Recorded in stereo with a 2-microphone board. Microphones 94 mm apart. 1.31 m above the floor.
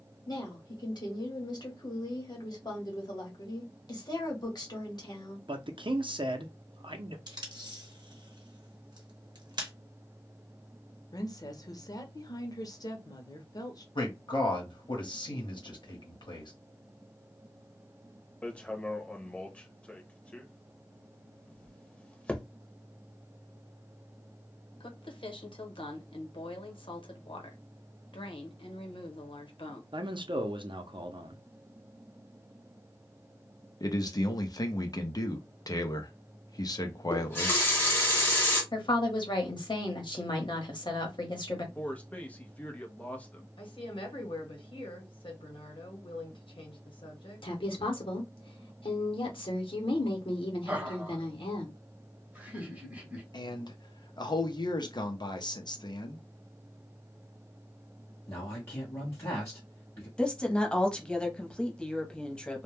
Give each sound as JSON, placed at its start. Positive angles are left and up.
{"t": 0.3, "sound": "a woman speaking", "side_deg": 50, "distance_m": 1.0}
{"t": 5.5, "sound": "a man speaking", "side_deg": -60, "distance_m": 0.5}
{"t": 7.3, "sound": "tape being pulled", "side_deg": -50, "distance_m": 0.9}
{"t": 11.1, "sound": "a woman speaking", "side_deg": 40, "distance_m": 0.6}
{"t": 13.9, "sound": "a man speaking", "side_deg": 55, "distance_m": 1.0}
{"t": 18.4, "sound": "hammering", "side_deg": 10, "distance_m": 0.6}
{"t": 24.8, "sound": "a woman speaking", "side_deg": 65, "distance_m": 0.9}
{"t": 29.9, "sound": "a man speaking", "side_deg": -60, "distance_m": 0.6}
{"t": 33.8, "sound": "a man speaking", "side_deg": 45, "distance_m": 0.6}
{"t": 37.1, "sound": "a running tap", "side_deg": 25, "distance_m": 0.9}
{"t": 38.7, "sound": "a woman speaking", "side_deg": 55, "distance_m": 1.0}
{"t": 41.8, "sound": "a man speaking", "side_deg": 15, "distance_m": 0.5}
{"t": 43.6, "sound": "a woman speaking", "side_deg": 60, "distance_m": 0.9}
{"t": 47.4, "sound": "a woman speaking", "side_deg": 65, "distance_m": 0.8}
{"t": 50.7, "sound": "laughter", "side_deg": -15, "distance_m": 1.0}
{"t": 53.3, "sound": "a man speaking", "side_deg": 50, "distance_m": 0.6}
{"t": 58.3, "sound": "a man speaking", "side_deg": 25, "distance_m": 0.8}
{"t": 60.2, "sound": "a woman speaking", "side_deg": 10, "distance_m": 0.7}